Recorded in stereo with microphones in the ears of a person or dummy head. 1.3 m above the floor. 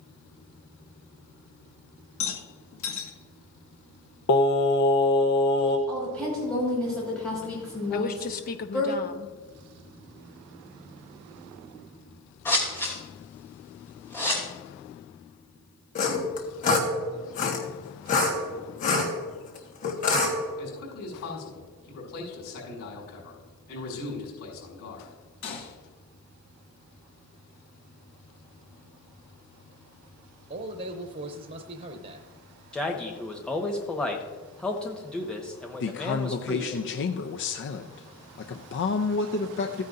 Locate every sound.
2.2 s a rattle: 75° left (ahead or behind), 1.8 m
4.3 s singing: 60° left (ahead or behind), 0.8 m
5.9 s a woman speaking: 5° left (ahead or behind), 5.5 m
7.9 s a woman speaking: 40° left (ahead or behind), 0.8 m
12.4 s scissors: 15° left (ahead or behind), 2.5 m
15.9 s sawing: 40° left (ahead or behind), 1.5 m
20.6 s a man speaking: 75° left (ahead or behind), 5 m
25.4 s a gunshot: 55° left (ahead or behind), 2 m
30.5 s a man speaking: 40° right (ahead or behind), 0.8 m
32.7 s a man speaking: 5° left (ahead or behind), 1.3 m
35.8 s a man speaking: 50° left (ahead or behind), 0.6 m